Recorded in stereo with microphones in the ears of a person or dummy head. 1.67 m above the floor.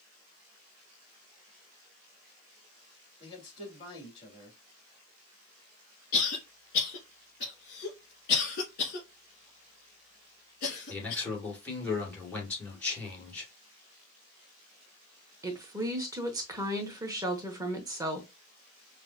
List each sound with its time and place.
3.2 s a man speaking: 25° left (ahead or behind), 2.5 m
6.1 s a cough: 50° left (ahead or behind), 1.7 m
10.9 s a man speaking: 10° left (ahead or behind), 1.8 m
15.4 s a woman speaking: 15° right (ahead or behind), 0.9 m